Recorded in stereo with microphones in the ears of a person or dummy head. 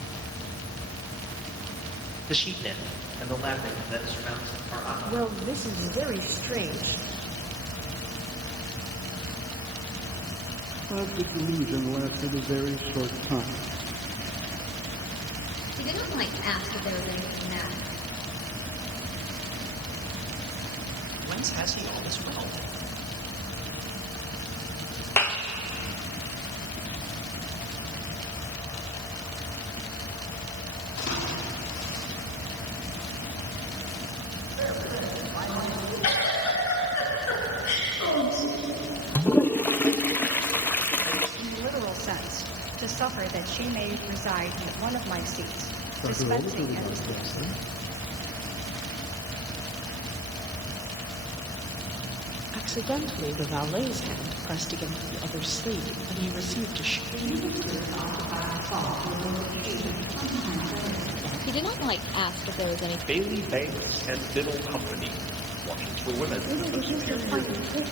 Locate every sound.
2.3 s a man speaking: 5° left (ahead or behind), 1.4 m; by 4.9 s 10° left (ahead or behind), 5.5 m
5.0 s a woman speaking: 15° right (ahead or behind), 1.3 m
10.9 s a man speaking: 10° right (ahead or behind), 0.8 m
15.8 s a woman speaking: 50° left (ahead or behind), 2 m
21.2 s a man speaking: 75° right (ahead or behind), 2.5 m
25.2 s a clap: 15° left (ahead or behind), 1.5 m
31.0 s a splash: 65° left (ahead or behind), 4 m
34.6 s a man speaking: 75° right (ahead or behind), 6 m
36.0 s a giggle: 80° left, 6.5 m
39.1 s a toilet flushing: 10° left (ahead or behind), 0.6 m
41.4 s a woman speaking: 40° right (ahead or behind), 1.3 m
46.0 s a man speaking: 55° left (ahead or behind), 1.0 m
52.5 s a woman speaking: centre (ahead or behind), 1.1 m
57.1 s a woman speaking: 10° right (ahead or behind), 5 m
61.5 s a woman speaking: 25° left (ahead or behind), 0.6 m
63.1 s a woman speaking: 5° right (ahead or behind), 1.7 m
66.5 s a woman speaking: 20° right (ahead or behind), 1.5 m